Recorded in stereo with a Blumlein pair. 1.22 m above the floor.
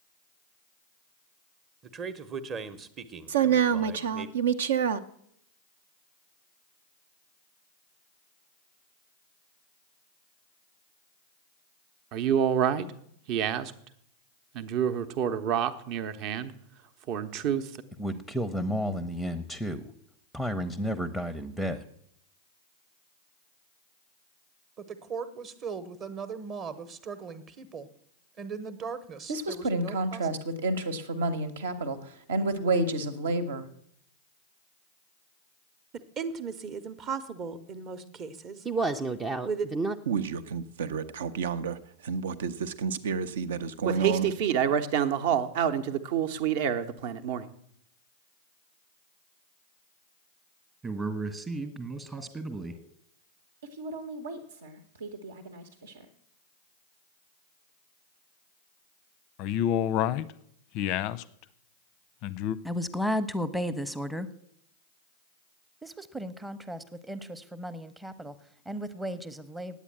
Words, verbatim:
The trait of which I am speaking. So now, my child, may... you may cheer up. Are you all right? He asked, and drew her toward a rock near at hand, for in truth it would kill them all in the end too. Pyrans never died in bed. But the court was filled with another mob of struggling people, and in the darkness this was put in contrast with interest for money and capital, and with wages of labor. But intimacy is impossible in most cases. He was, no doubt, but not... Who is your confederate out yonder, and what is this conspiracy that is going on? With hasty feet I rushed down the hall, out into the cool, sweet air of the planet morning. They were received most hospitably. If you would only wait, sir, pleaded the agonized Fisher. Are you all right? He asked, and drew... I was glad to obey this order. This was put in contrast with interest for money and capital, and with wages of labor.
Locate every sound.
1.8 s a man speaking: 30° right, 0.9 m
3.3 s a woman speaking: 65° right, 0.7 m
12.1 s a man speaking: 40° right, 0.8 m
17.9 s a man speaking: 5° right, 0.7 m
24.8 s a woman speaking: 30° right, 1.0 m
29.3 s a woman speaking: 60° right, 1.1 m
35.9 s a woman speaking: 35° right, 0.9 m
38.6 s a woman speaking: 20° right, 0.5 m
40.0 s a man speaking: 60° right, 0.6 m
43.9 s a man speaking: 50° right, 0.9 m
50.8 s a man speaking: 20° right, 1.2 m
53.6 s a woman speaking: 70° right, 1.0 m
59.4 s a man speaking: 40° left, 0.6 m
62.6 s a woman speaking: 5° right, 0.8 m
65.8 s a woman speaking: 10° right, 0.8 m